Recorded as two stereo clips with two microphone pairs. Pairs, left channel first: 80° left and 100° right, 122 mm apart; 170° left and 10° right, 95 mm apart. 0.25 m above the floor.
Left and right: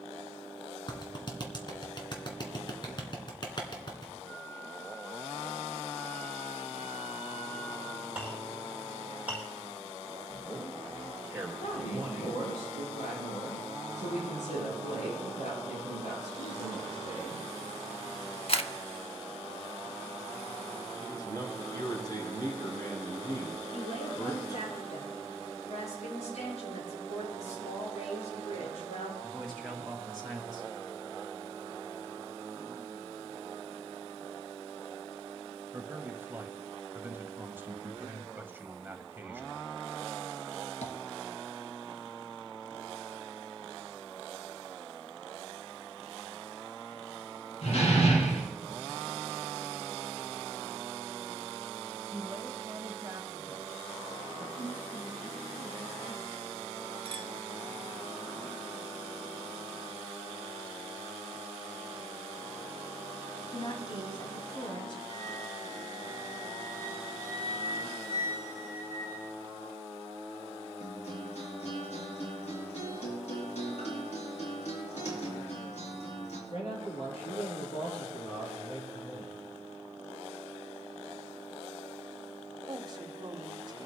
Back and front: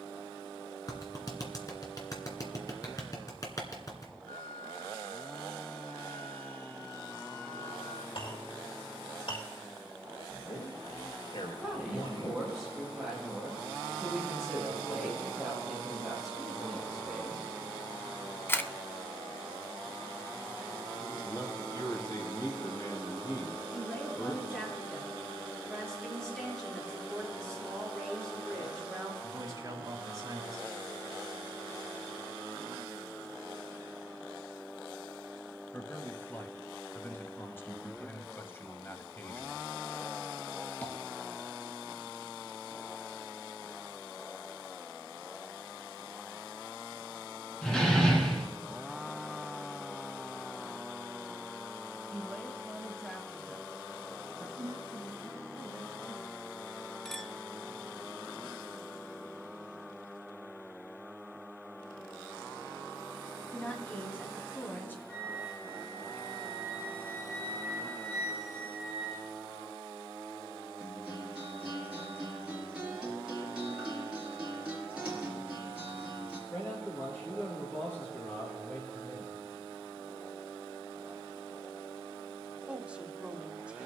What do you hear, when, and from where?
0.9 s a clap: 130° left, 2.0 m
4.2 s a flute: 140° left, 3 m
8.2 s a clink: 175° right, 5 m
10.3 s a man speaking: 175° right, 4.5 m
11.6 s a woman speaking: 85° left, 5.5 m
18.5 s a camera shutter: 105° left, 0.6 m
21.0 s a man speaking: 135° left, 3.5 m
23.7 s a woman speaking: 90° left, 6 m
29.2 s a man speaking: 5° right, 2 m
35.7 s a man speaking: 155° right, 1.0 m
40.8 s tapping: 100° left, 1.4 m
47.6 s a door slam: 90° left, 2.5 m
52.1 s a woman speaking: 100° right, 1.0 m
54.6 s a woman speaking: 40° left, 3 m
57.0 s a clink: 100° right, 0.8 m
63.5 s a woman speaking: 110° left, 1.9 m
65.1 s a flute: 95° left, 6.5 m
70.8 s a guitar: 75° left, 5.5 m
76.5 s a man speaking: 105° left, 5.5 m
82.7 s a woman speaking: 75° right, 1.1 m